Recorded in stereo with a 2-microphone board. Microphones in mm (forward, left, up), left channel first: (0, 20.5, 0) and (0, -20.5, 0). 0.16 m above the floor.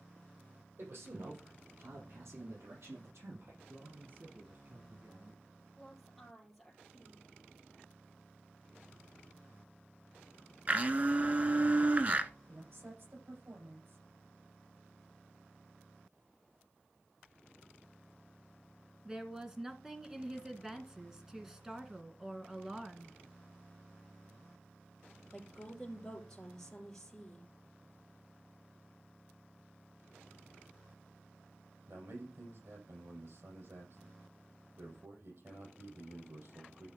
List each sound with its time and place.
0.8 s a man speaking: 70° right (ahead or behind), 5.5 m; by 3.6 s 75° right (ahead or behind), 4.5 m
3.7 s a man speaking: 45° right (ahead or behind), 3.5 m
5.8 s a woman speaking: centre (ahead or behind), 3.5 m
10.7 s a blender: 40° right (ahead or behind), 0.9 m
12.5 s a woman speaking: 70° right (ahead or behind), 8 m
19.1 s a woman speaking: 10° right (ahead or behind), 1.8 m
25.3 s a woman speaking: 10° left (ahead or behind), 4 m
31.9 s a man speaking: 65° right (ahead or behind), 6.5 m